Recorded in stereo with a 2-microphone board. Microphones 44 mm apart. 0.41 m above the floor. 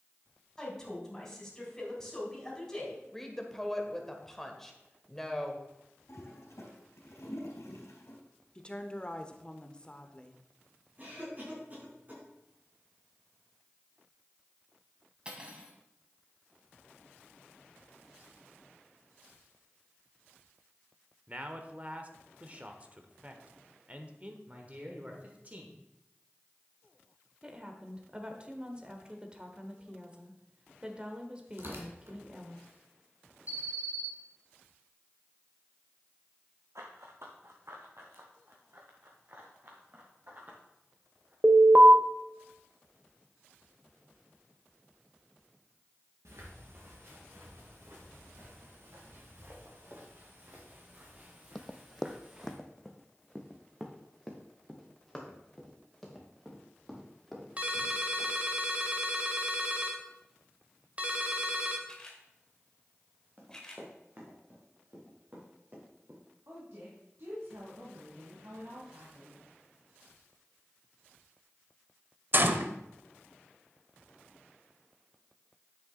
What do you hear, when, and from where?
0.6 s a woman speaking: 15° left (ahead or behind), 3.5 m
3.1 s a woman speaking: 5° left (ahead or behind), 1.3 m
6.1 s a toilet flushing: 90° left, 3.5 m
8.6 s a woman speaking: 20° left (ahead or behind), 0.8 m
11.0 s a cough: 35° right (ahead or behind), 4.5 m
15.2 s cutlery clinking: 20° right (ahead or behind), 1.7 m
21.3 s a man speaking: 30° right (ahead or behind), 1.0 m
24.5 s a man speaking: 30° right (ahead or behind), 1.4 m
27.4 s a woman speaking: 20° right (ahead or behind), 1.3 m
31.6 s tearing paper: 55° right (ahead or behind), 2 m
33.5 s an alarm: 40° right (ahead or behind), 3.5 m
36.8 s running footsteps: 75° right (ahead or behind), 1.8 m; by 41.3 s 40° right (ahead or behind), 3.5 m
41.4 s an alarm: 35° right (ahead or behind), 0.8 m
46.2 s footsteps: 80° right, 4.5 m; by 52.5 s 20° right (ahead or behind), 3 m
51.5 s running footsteps: 5° left (ahead or behind), 0.6 m; by 58.3 s centre (ahead or behind), 4 m
57.6 s a ringtone: 30° right (ahead or behind), 1.2 m
61.9 s a camera shutter: 15° left (ahead or behind), 1.5 m
63.4 s running footsteps: 35° right (ahead or behind), 3.5 m; by 66.2 s 40° right (ahead or behind), 6 m
66.5 s a woman speaking: 65° right (ahead or behind), 2 m
72.3 s a gunshot: 50° right (ahead or behind), 0.7 m